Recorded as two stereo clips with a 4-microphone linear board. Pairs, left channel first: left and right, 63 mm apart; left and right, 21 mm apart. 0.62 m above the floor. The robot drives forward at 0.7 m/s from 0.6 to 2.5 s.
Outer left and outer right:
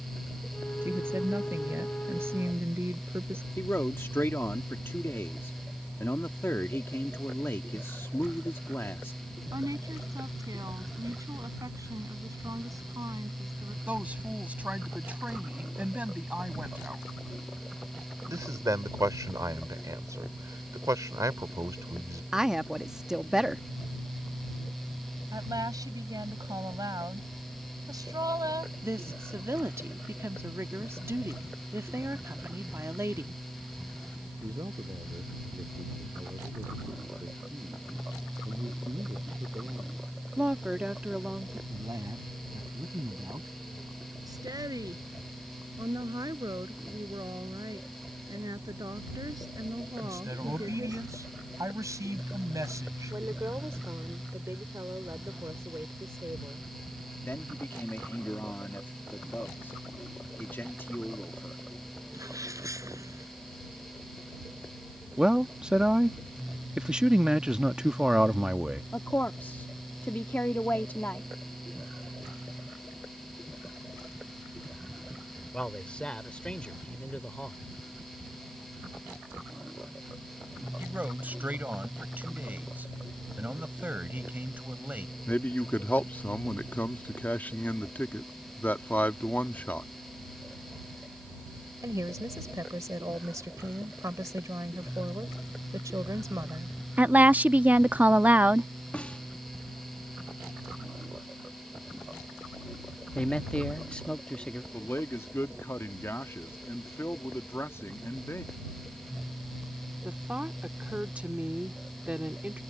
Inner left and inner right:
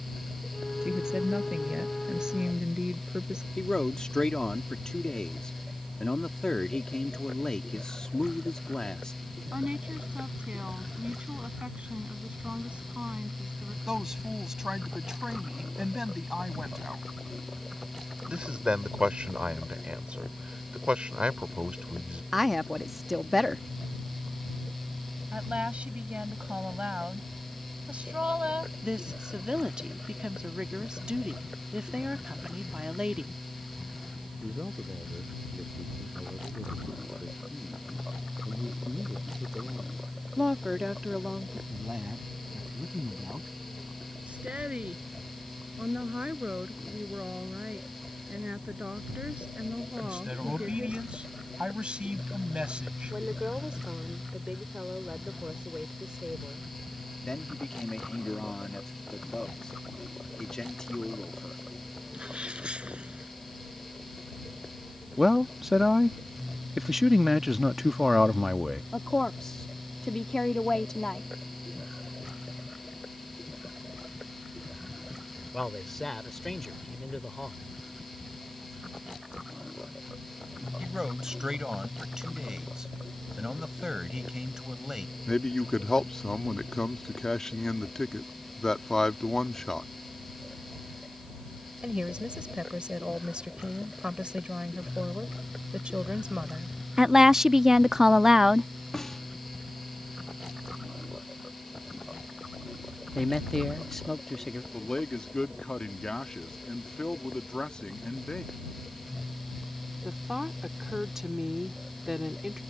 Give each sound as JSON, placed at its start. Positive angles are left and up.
{"t": 0.8, "sound": "a woman speaking", "side_deg": -35}
{"t": 3.6, "sound": "a man speaking", "side_deg": 40}
{"t": 9.5, "sound": "a woman speaking", "side_deg": -65}
{"t": 13.9, "sound": "a woman speaking", "side_deg": -25}
{"t": 18.3, "sound": "a man speaking", "side_deg": -60}
{"t": 22.3, "sound": "a woman speaking", "side_deg": -10}
{"t": 25.3, "sound": "a woman speaking", "side_deg": -75}
{"t": 28.8, "sound": "a woman speaking", "side_deg": -45}
{"t": 34.4, "sound": "a man speaking", "side_deg": -75}
{"t": 40.4, "sound": "a woman speaking", "side_deg": -15}
{"t": 41.7, "sound": "a man speaking", "side_deg": -60}
{"t": 44.3, "sound": "a woman speaking", "side_deg": -75}
{"t": 50.0, "sound": "a man speaking", "side_deg": -55}
{"t": 53.1, "sound": "a woman speaking", "side_deg": -50}
{"t": 57.2, "sound": "a man speaking", "side_deg": 30}
{"t": 62.1, "sound": "a sneeze", "side_deg": -55}
{"t": 65.2, "sound": "a man speaking", "side_deg": -15}
{"t": 68.9, "sound": "a woman speaking", "side_deg": 30}
{"t": 75.5, "sound": "a man speaking", "side_deg": 15}
{"t": 80.8, "sound": "a man speaking", "side_deg": -25}
{"t": 85.3, "sound": "a man speaking", "side_deg": 30}
{"t": 91.8, "sound": "a woman speaking", "side_deg": -60}
{"t": 97.0, "sound": "a woman speaking", "side_deg": -25}
{"t": 98.9, "sound": "a snare drum", "side_deg": 20}
{"t": 103.2, "sound": "a man speaking", "side_deg": 15}
{"t": 104.7, "sound": "a man speaking", "side_deg": 40}
{"t": 110.0, "sound": "a woman speaking", "side_deg": -20}